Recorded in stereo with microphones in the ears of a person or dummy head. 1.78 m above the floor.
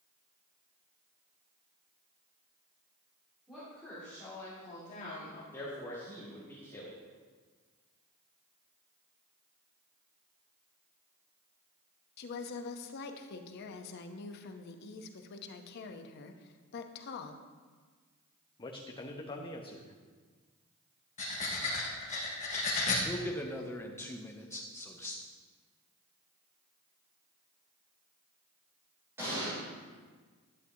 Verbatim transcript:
What curse shall I call down? Therefore he would be killed. She was of a slight figure, as I knew from the ease with which I carried her, but tall. Much depended upon the answer. You'll get another in two minutes, so just...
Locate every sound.
3.5 s a woman speaking: centre (ahead or behind), 2.5 m; by 5.4 s 55° left (ahead or behind), 1.8 m
5.5 s a man speaking: 15° left (ahead or behind), 2 m
12.2 s a woman speaking: 60° left (ahead or behind), 0.8 m
18.6 s a man speaking: 25° left (ahead or behind), 0.8 m
21.2 s breathing: 40° left (ahead or behind), 1.4 m
23.1 s a man speaking: 15° left (ahead or behind), 0.7 m
29.2 s an explosion: 10° right (ahead or behind), 3.5 m